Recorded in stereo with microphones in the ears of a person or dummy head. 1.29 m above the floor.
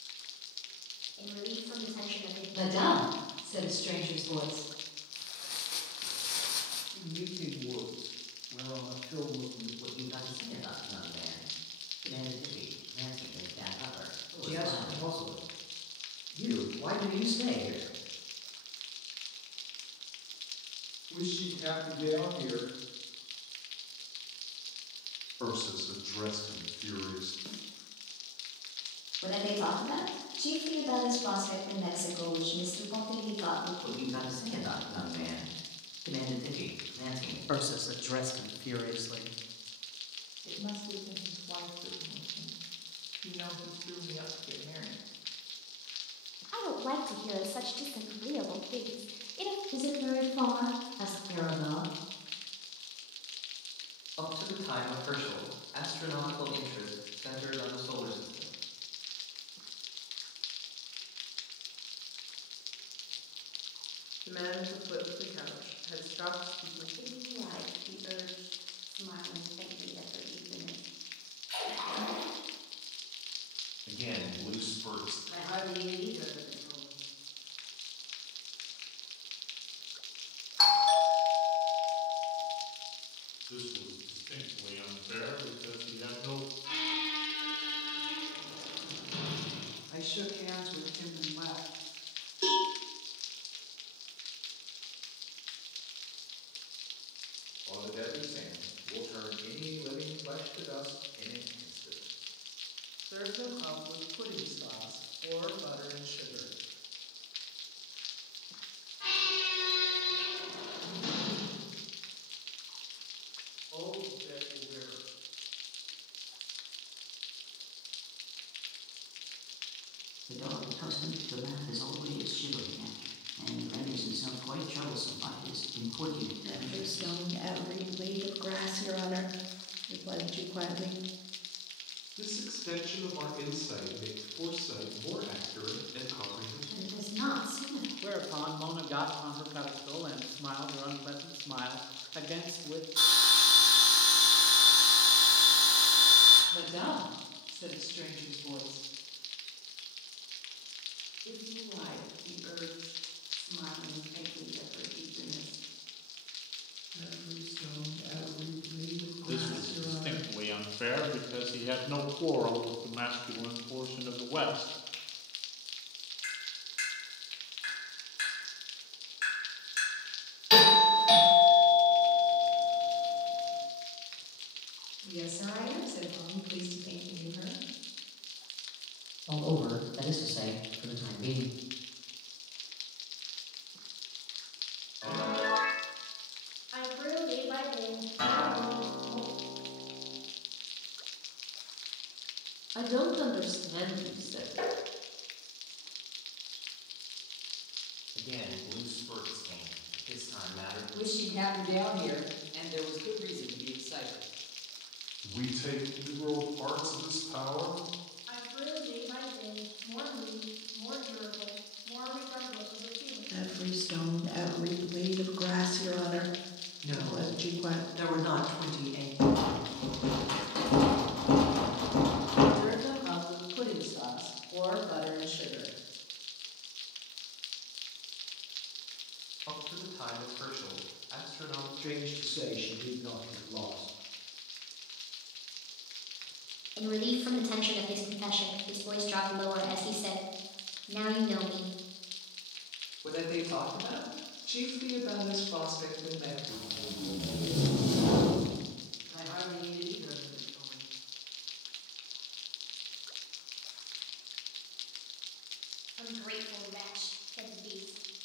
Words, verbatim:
and relieved from the tension of it. Madame, said a stranger's voice. Meeting woods, whereon a film was what you got to say about young man. Demanded to be handsomely that other. Just impossible. You, why do you stay here? Wish she'd have to get out here. Ursus addressed him furious. What had they talked about? Chiefly about his prospect in Mexico, which Mister Pontelli thought would... What you got to say about young man? Demanded Vicky, answering me. Ursus addressed him furiously. It must have been his wife that mentioned. You know who threw me up to get married. I don't like to hear such disagreeable things. It is it very far? Asked Arabella. Up to the time of Herschel, astronomical interest centered on the solar system. The man at the foot of the couch had stopped speaking. It is right, he urged, smiling faintly at her eagerness. Again, blue spurts. I hardly knew either of them. This was distinctly unfair because he had no... I shook hands with him and laughed. On the deadly sand will turn any living flesh to dust in an instant. Serve them up with pudding sauce or butter and sugar. Oh, gentle river. The dog, accustomed to laugh, is always shivering at, and renders himself quite troublesome by his importunate I've stoned every blade of grass, Your Honor, replied the Jew quietly. This extension of our insight makes foresight more accurate and comprehensive. It does not signify. Whereupon Mona got on her pedestal and smiled her unpleasant smile, against which... Madame, said a stranger's voice. If you like, he urged, smiling faintly at her eagerness. Every stone, every blade of grass. This was distinctly unfair because he had no quarrel with the masculine portion of the West. Yes, sir, I am, said Polly, pleased to think you knew her. All over, that is to say, for the time being. I don't understand you, sir. Again, blue spurts came. This time mattered. Wish she'd have her down here, and there was good reason to be excited. We take integral parts of this power. I grew day by day, more weak, more durable, more regardless of the feeling. Every stone, every blade of grass, Your Honor. No, as Jew quiet. There were not twenty-eight. Or butter and sugar. Up to the time of Herschel, astronomical... Strange to say, she did not get lost. In relief from the tension of his confession, his voice dropped lower as he said, "Now you know me." What had they talked about? Chiefly about his prospect in Mexico. I hardly needed either of them. Ungrateful wretch, said the beast.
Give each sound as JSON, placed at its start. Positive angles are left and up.
{"t": 1.2, "sound": "a woman speaking", "side_deg": 70, "distance_m": 1.6}
{"t": 2.5, "sound": "a woman speaking", "side_deg": 25, "distance_m": 1.6}
{"t": 5.1, "sound": "tearing paper", "side_deg": 50, "distance_m": 0.6}
{"t": 6.9, "sound": "a man speaking", "side_deg": 5, "distance_m": 1.1}
{"t": 9.8, "sound": "a man speaking", "side_deg": 70, "distance_m": 1.5}
{"t": 14.4, "sound": "a man speaking", "side_deg": -5, "distance_m": 1.0}
{"t": 21.1, "sound": "a woman speaking", "side_deg": 60, "distance_m": 1.4}
{"t": 25.4, "sound": "a man speaking", "side_deg": 15, "distance_m": 1.0}
{"t": 27.4, "sound": "a snare drum", "side_deg": 10, "distance_m": 0.5}
{"t": 29.2, "sound": "a woman speaking", "side_deg": 80, "distance_m": 1.2}
{"t": 33.8, "sound": "a man speaking", "side_deg": 80, "distance_m": 1.3}
{"t": 37.5, "sound": "a man speaking", "side_deg": 60, "distance_m": 0.5}
{"t": 40.4, "sound": "a woman speaking", "side_deg": 55, "distance_m": 1.3}
{"t": 46.5, "sound": "a woman speaking", "side_deg": 0, "distance_m": 0.5}
{"t": 49.7, "sound": "a woman speaking", "side_deg": 20, "distance_m": 0.7}
{"t": 54.2, "sound": "a man speaking", "side_deg": 40, "distance_m": 1.1}
{"t": 64.3, "sound": "a woman speaking", "side_deg": 60, "distance_m": 0.8}
{"t": 67.0, "sound": "a woman speaking", "side_deg": 15, "distance_m": 0.8}
{"t": 71.5, "sound": "a splash", "side_deg": 70, "distance_m": 1.8}
{"t": 73.9, "sound": "a man speaking", "side_deg": 25, "distance_m": 1.3}
{"t": 75.3, "sound": "a woman speaking", "side_deg": 65, "distance_m": 1.2}
{"t": 80.6, "sound": "a doorbell", "side_deg": 0, "distance_m": 0.9}
{"t": 83.5, "sound": "a man speaking", "side_deg": 50, "distance_m": 1.5}
{"t": 86.6, "sound": "a squeak", "side_deg": 65, "distance_m": 1.3}
{"t": 89.9, "sound": "a woman speaking", "side_deg": 70, "distance_m": 1.1}
{"t": 92.4, "sound": "a cowbell", "side_deg": -10, "distance_m": 0.5}
{"t": 97.7, "sound": "a man speaking", "side_deg": 45, "distance_m": 1.8}
{"t": 103.1, "sound": "a woman speaking", "side_deg": -70, "distance_m": 0.6}
{"t": 109.0, "sound": "a squeak", "side_deg": 65, "distance_m": 0.9}
{"t": 113.7, "sound": "a man speaking", "side_deg": 45, "distance_m": 1.6}
{"t": 120.3, "sound": "a man speaking", "side_deg": 5, "distance_m": 0.9}
{"t": 126.4, "sound": "a woman speaking", "side_deg": -5, "distance_m": 0.6}
{"t": 132.2, "sound": "a man speaking", "side_deg": 5, "distance_m": 0.9}
{"t": 136.7, "sound": "a woman speaking", "side_deg": -75, "distance_m": 0.8}
{"t": 138.0, "sound": "a man speaking", "side_deg": -10, "distance_m": 0.5}
{"t": 143.0, "sound": "a bell", "side_deg": -30, "distance_m": 0.7}
{"t": 146.5, "sound": "a woman speaking", "side_deg": 35, "distance_m": 0.9}
{"t": 151.2, "sound": "a woman speaking", "side_deg": 65, "distance_m": 1.5}
{"t": 156.9, "sound": "a woman speaking", "side_deg": 20, "distance_m": 1.6}
{"t": 159.3, "sound": "a man speaking", "side_deg": 5, "distance_m": 0.5}
{"t": 164.9, "sound": "a finger snap", "side_deg": 65, "distance_m": 0.6}
{"t": 166.2, "sound": "tapping", "side_deg": 45, "distance_m": 1.6}
{"t": 170.5, "sound": "a doorbell", "side_deg": 0, "distance_m": 1.4}
{"t": 175.0, "sound": "a woman speaking", "side_deg": 80, "distance_m": 1.7}
{"t": 179.3, "sound": "a man speaking", "side_deg": 20, "distance_m": 1.3}
{"t": 185.0, "sound": "a piano", "side_deg": 15, "distance_m": 1.3}
{"t": 186.7, "sound": "a woman speaking", "side_deg": 50, "distance_m": 1.6}
{"t": 188.2, "sound": "a guitar", "side_deg": 55, "distance_m": 1.8}
{"t": 192.8, "sound": "a woman speaking", "side_deg": -25, "distance_m": 0.6}
{"t": 194.6, "sound": "tapping", "side_deg": 30, "distance_m": 1.4}
{"t": 198.2, "sound": "a man speaking", "side_deg": 20, "distance_m": 0.7}
{"t": 200.9, "sound": "a woman speaking", "side_deg": 55, "distance_m": 1.4}
{"t": 202.5, "sound": "a man speaking", "side_deg": 30, "distance_m": 0.9}
{"t": 205.2, "sound": "a man speaking", "side_deg": 5, "distance_m": 1.1}
{"t": 208.3, "sound": "a woman speaking", "side_deg": 60, "distance_m": 1.5}
{"t": 213.3, "sound": "a woman speaking", "side_deg": 0, "distance_m": 0.7}
{"t": 216.8, "sound": "a woman speaking", "side_deg": 60, "distance_m": 1.0}
{"t": 219.2, "sound": "a rattle", "side_deg": 85, "distance_m": 0.9}
{"t": 222.6, "sound": "a woman speaking", "side_deg": 75, "distance_m": 1.1}
{"t": 229.5, "sound": "a man speaking", "side_deg": 0, "distance_m": 0.7}
{"t": 231.8, "sound": "a man speaking", "side_deg": 10, "distance_m": 1.1}
{"t": 236.8, "sound": "a woman speaking", "side_deg": -10, "distance_m": 0.8}
{"t": 243.0, "sound": "a woman speaking", "side_deg": 55, "distance_m": 1.4}
{"t": 246.5, "sound": "tape being pulled", "side_deg": 35, "distance_m": 1.9}
{"t": 249.1, "sound": "a woman speaking", "side_deg": 50, "distance_m": 1.8}
{"t": 256.0, "sound": "a woman speaking", "side_deg": -20, "distance_m": 0.6}